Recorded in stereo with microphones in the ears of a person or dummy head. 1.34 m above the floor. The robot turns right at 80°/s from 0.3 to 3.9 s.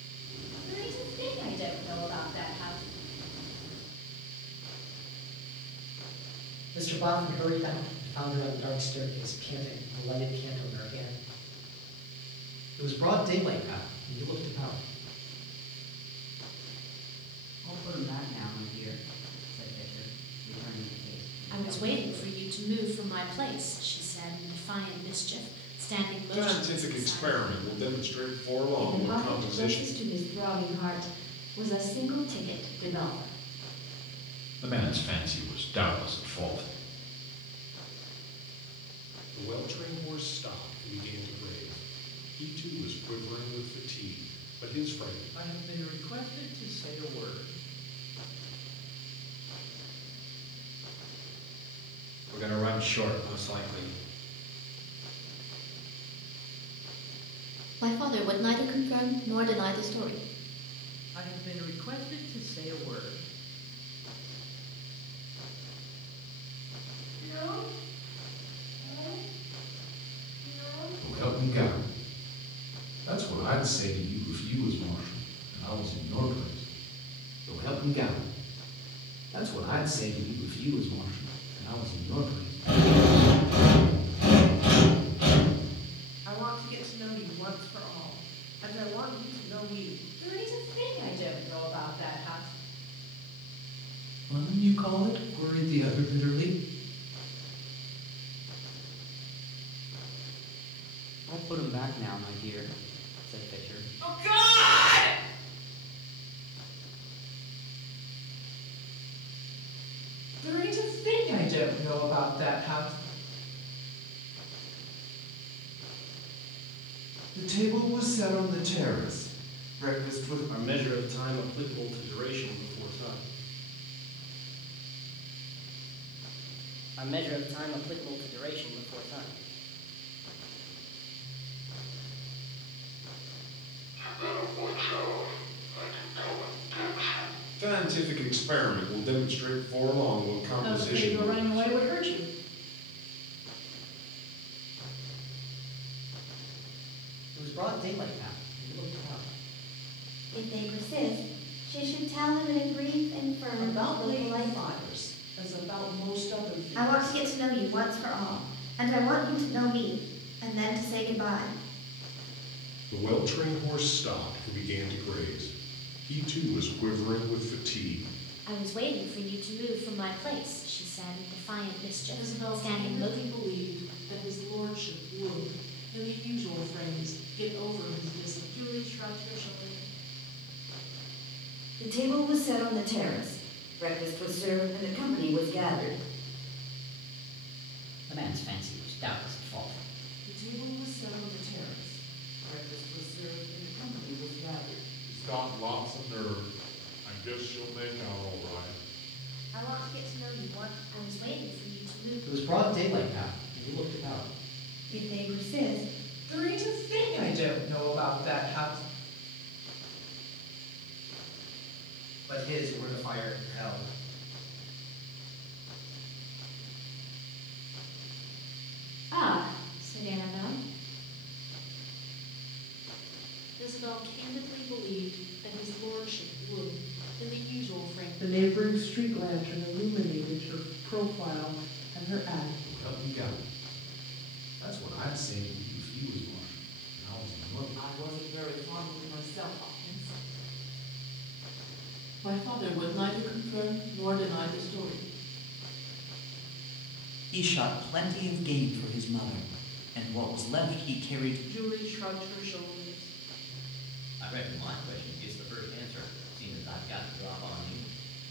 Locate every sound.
0.7 s a woman speaking: 65° right, 1.3 m; by 2.8 s 110° left, 1.3 m
6.7 s a man speaking: 45° right (ahead or behind), 1.2 m
12.8 s a man speaking: 75° right (ahead or behind), 1.0 m
17.6 s a man speaking: 70° right (ahead or behind), 1.6 m
21.5 s a woman speaking: 55° right (ahead or behind), 0.6 m
26.3 s a man speaking: 60° left (ahead or behind), 0.7 m
28.8 s a woman speaking: 70° right (ahead or behind), 1.2 m
34.6 s a man speaking: 5° right (ahead or behind), 0.9 m
39.4 s a man speaking: 55° left (ahead or behind), 0.7 m
45.3 s a man speaking: 25° left (ahead or behind), 0.7 m
52.3 s a man speaking: 55° right (ahead or behind), 0.6 m
57.8 s a woman speaking: 80° right, 0.6 m
61.1 s a man speaking: 10° right (ahead or behind), 0.5 m
67.2 s a child speaking: 65° right (ahead or behind), 1.5 m
71.0 s a man speaking: 65° right (ahead or behind), 1.4 m
77.5 s a man speaking: 30° right (ahead or behind), 1.1 m
82.7 s a drill: 55° right (ahead or behind), 1.5 m
86.2 s a woman speaking: 75° right (ahead or behind), 0.7 m
90.2 s a woman speaking: 70° right (ahead or behind), 1.1 m
94.3 s a woman speaking: 85° right, 0.7 m
101.3 s a man speaking: 5° left (ahead or behind), 0.5 m
104.0 s a shout: 55° right (ahead or behind), 0.9 m
110.4 s a woman speaking: 70° right (ahead or behind), 1.6 m
117.3 s a woman speaking: 65° right (ahead or behind), 1.6 m
120.5 s a man speaking: 45° right (ahead or behind), 0.7 m
127.0 s a man speaking: 10° right (ahead or behind), 0.5 m
134.0 s laughter: 70° right (ahead or behind), 1.6 m
137.6 s a man speaking: 45° right (ahead or behind), 0.9 m
140.6 s a woman speaking: 75° right (ahead or behind), 1.2 m
147.3 s a man speaking: 20° right (ahead or behind), 1.3 m
150.3 s a woman speaking: 15° right (ahead or behind), 1.2 m
153.6 s a woman speaking: 40° right (ahead or behind), 1.0 m
156.8 s a woman speaking: 65° right (ahead or behind), 1.0 m
162.9 s a man speaking: 60° left (ahead or behind), 0.6 m
168.5 s a woman speaking: 10° left (ahead or behind), 0.8 m
172.2 s a woman speaking: 80° right, 1.4 m
178.5 s a woman speaking: 65° right (ahead or behind), 1.2 m
181.8 s a woman speaking: 15° right (ahead or behind), 0.9 m
188.1 s a man speaking: 15° right (ahead or behind), 1.4 m
190.2 s a woman speaking: 70° right (ahead or behind), 1.5 m
195.1 s a man speaking: 10° right (ahead or behind), 1.2 m
199.5 s a woman speaking: 15° right (ahead or behind), 0.5 m
200.9 s a woman speaking: 60° right (ahead or behind), 1.3 m
202.2 s a man speaking: 20° right (ahead or behind), 1.4 m
204.9 s a woman speaking: 45° right (ahead or behind), 1.0 m
206.3 s a woman speaking: 70° right (ahead or behind), 1.5 m
212.3 s a man speaking: 65° right (ahead or behind), 1.5 m
219.1 s a woman speaking: 60° right (ahead or behind), 1.0 m
223.6 s a woman speaking: 45° left (ahead or behind), 0.6 m
228.2 s a woman speaking: 10° left (ahead or behind), 0.8 m
232.6 s a man speaking: 70° right (ahead or behind), 1.2 m
237.8 s a woman speaking: 65° right (ahead or behind), 1.6 m
242.2 s a woman speaking: 80° right, 1.4 m
247.3 s a man speaking: 65° left (ahead or behind), 0.7 m
251.5 s a woman speaking: 10° right (ahead or behind), 1.1 m
254.2 s a man speaking: 5° right (ahead or behind), 0.9 m